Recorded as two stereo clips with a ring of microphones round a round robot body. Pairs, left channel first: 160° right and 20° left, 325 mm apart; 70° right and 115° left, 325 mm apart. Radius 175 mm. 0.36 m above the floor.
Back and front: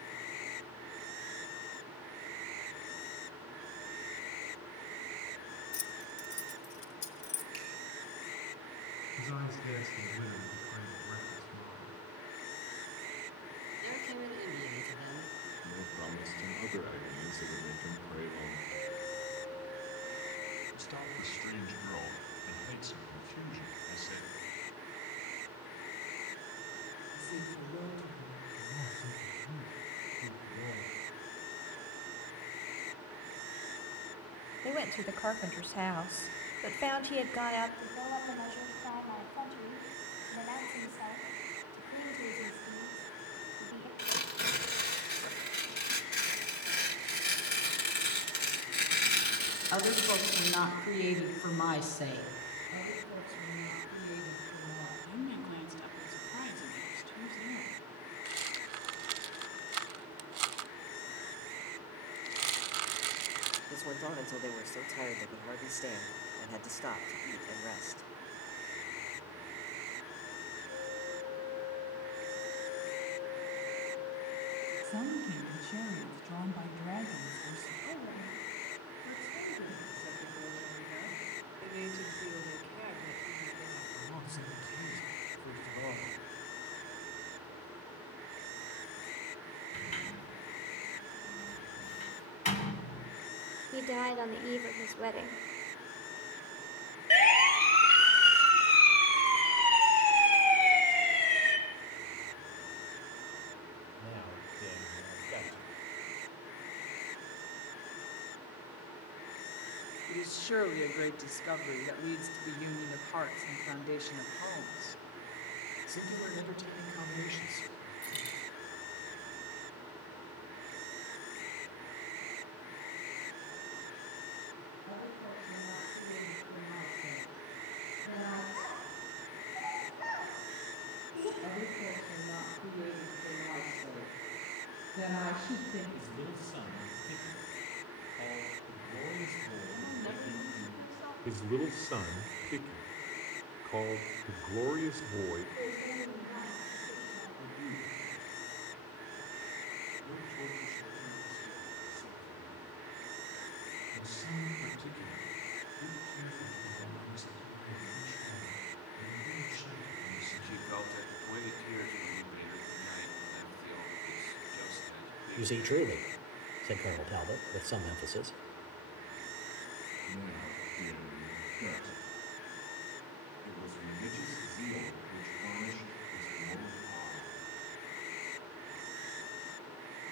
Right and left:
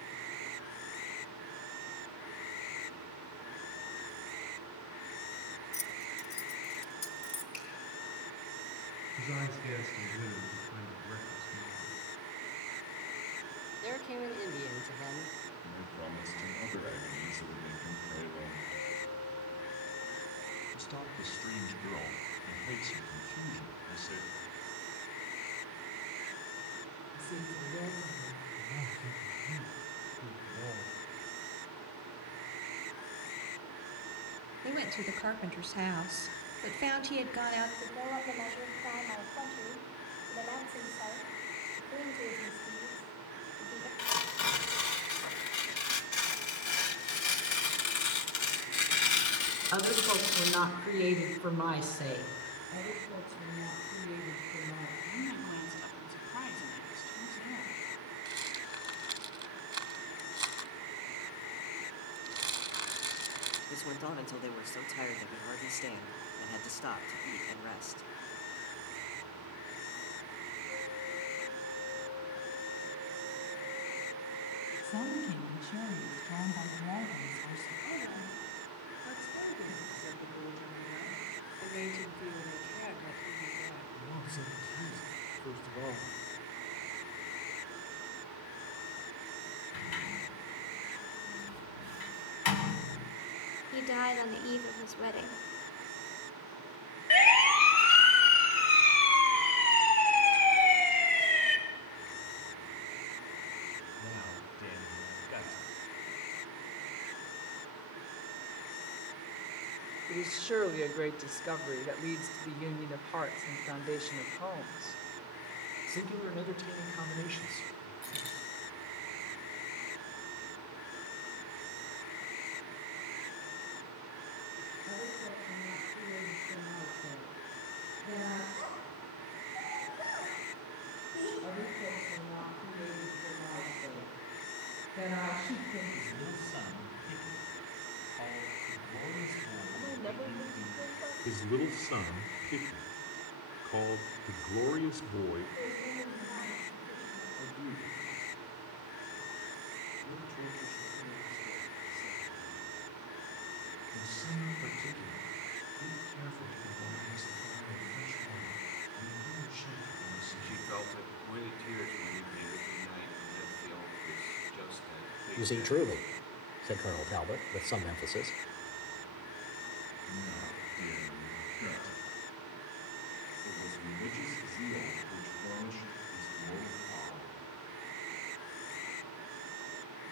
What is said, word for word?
Design scarcely limited the kind of reference model. There came an Indian to them. And they promised him other agonies that would make him pray longer. To stop the strange girl and face her confusion, they said, "See the Lord, They went to the carpenter's house, but found he had gone out to no longer measure the time on a country, and announced himself, according to his instincts, to be Other folks were not created for my sake. Other folks were not created for my sake. Newman glanced up in surprise and asked, "Who's there?" This went on until they were so tired they could hardly stand and had to stop to eat and rest. Some came in chariots drawn by dragons or some Let's go then, said the girl to the guy. They made him feel they cared what he had done. Well, so confused, first of all. He died on the eve of his wedding. Now, then, that's it is surely a great discovery that leads to the union of hearts and foundation of homes. Singular and entertaining combinations. His little son, Pickney, called the glorious boy. For some particular, be careful to one who's the father of each one, and really check on the son. She felt it when it tears from the beard and night and left field this just as You see, truly, said Colonel Talbot, with some emphasis. Now, dear, it was religious zeal which furnished his Lord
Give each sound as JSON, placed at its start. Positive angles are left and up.
{"t": 5.7, "sound": "keys jangling", "azimuth_deg": -130, "distance_m": 0.9}
{"t": 7.5, "sound": "a finger snap", "azimuth_deg": -135, "distance_m": 9.0}
{"t": 9.2, "sound": "a man speaking", "azimuth_deg": 170, "distance_m": 4.5}
{"t": 13.8, "sound": "a man speaking", "azimuth_deg": 25, "distance_m": 1.3}
{"t": 15.6, "sound": "a man speaking", "azimuth_deg": -125, "distance_m": 5.0}
{"t": 18.7, "sound": "a clink", "azimuth_deg": -90, "distance_m": 9.0}
{"t": 20.7, "sound": "a man speaking", "azimuth_deg": -140, "distance_m": 3.0}
{"t": 27.1, "sound": "a woman speaking", "azimuth_deg": -150, "distance_m": 7.5}
{"t": 28.6, "sound": "a man speaking", "azimuth_deg": -175, "distance_m": 2.0}
{"t": 34.6, "sound": "a woman speaking", "azimuth_deg": 125, "distance_m": 1.0}
{"t": 37.8, "sound": "a woman speaking", "azimuth_deg": -175, "distance_m": 2.5}
{"t": 44.0, "sound": "tearing paper", "azimuth_deg": -100, "distance_m": 1.8}
{"t": 49.7, "sound": "a woman speaking", "azimuth_deg": -160, "distance_m": 4.0}
{"t": 52.7, "sound": "a woman speaking", "azimuth_deg": 175, "distance_m": 9.5}
{"t": 55.0, "sound": "a woman speaking", "azimuth_deg": -110, "distance_m": 3.5}
{"t": 58.2, "sound": "a rattle", "azimuth_deg": 35, "distance_m": 0.7}
{"t": 63.7, "sound": "a man speaking", "azimuth_deg": -80, "distance_m": 1.1}
{"t": 70.7, "sound": "a flute", "azimuth_deg": -170, "distance_m": 7.5}
{"t": 74.8, "sound": "a woman speaking", "azimuth_deg": -90, "distance_m": 3.5}
{"t": 77.8, "sound": "a woman speaking", "azimuth_deg": -115, "distance_m": 6.5}
{"t": 81.6, "sound": "a woman speaking", "azimuth_deg": -30, "distance_m": 1.6}
{"t": 84.0, "sound": "a man speaking", "azimuth_deg": -140, "distance_m": 2.0}
{"t": 89.7, "sound": "a sliding door", "azimuth_deg": -90, "distance_m": 2.0}
{"t": 93.7, "sound": "a woman speaking", "azimuth_deg": -60, "distance_m": 1.4}
{"t": 97.1, "sound": "a siren", "azimuth_deg": -90, "distance_m": 3.0}
{"t": 104.0, "sound": "a man speaking", "azimuth_deg": -90, "distance_m": 2.5}
{"t": 110.1, "sound": "a woman speaking", "azimuth_deg": -160, "distance_m": 1.2}
{"t": 115.9, "sound": "a man speaking", "azimuth_deg": -155, "distance_m": 3.5}
{"t": 118.0, "sound": "a dropped coin", "azimuth_deg": 180, "distance_m": 8.0}
{"t": 124.9, "sound": "a woman speaking", "azimuth_deg": 175, "distance_m": 8.0}
{"t": 128.5, "sound": "a child speaking", "azimuth_deg": -170, "distance_m": 4.0}
{"t": 131.4, "sound": "a woman speaking", "azimuth_deg": -130, "distance_m": 8.5}
{"t": 135.9, "sound": "a man speaking", "azimuth_deg": -105, "distance_m": 9.5}
{"t": 139.7, "sound": "a woman speaking", "azimuth_deg": -170, "distance_m": 2.0}
{"t": 141.2, "sound": "a man speaking", "azimuth_deg": -60, "distance_m": 1.3}
{"t": 145.6, "sound": "a woman speaking", "azimuth_deg": -110, "distance_m": 8.5}
{"t": 147.4, "sound": "a man speaking", "azimuth_deg": -135, "distance_m": 8.5}
{"t": 153.9, "sound": "a man speaking", "azimuth_deg": -155, "distance_m": 7.5}
{"t": 160.4, "sound": "a man speaking", "azimuth_deg": -155, "distance_m": 3.5}
{"t": 165.4, "sound": "a man speaking", "azimuth_deg": -5, "distance_m": 1.2}
{"t": 170.1, "sound": "a man speaking", "azimuth_deg": -95, "distance_m": 6.5}
{"t": 173.4, "sound": "a man speaking", "azimuth_deg": -135, "distance_m": 10.0}